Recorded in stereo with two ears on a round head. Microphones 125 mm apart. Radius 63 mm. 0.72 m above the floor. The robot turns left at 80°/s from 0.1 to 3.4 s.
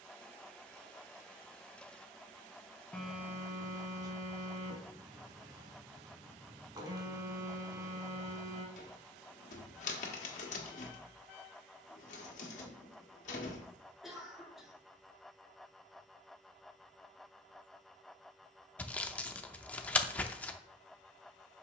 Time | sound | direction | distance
2.9 | a phone buzzing | 10° left | 1.4 m
8.8 | a cupboard door | 55° left (ahead or behind) | 1.4 m
14.0 | a cough | centre (ahead or behind) | 1.8 m
18.8 | sawing | 10° left (ahead or behind) | 0.6 m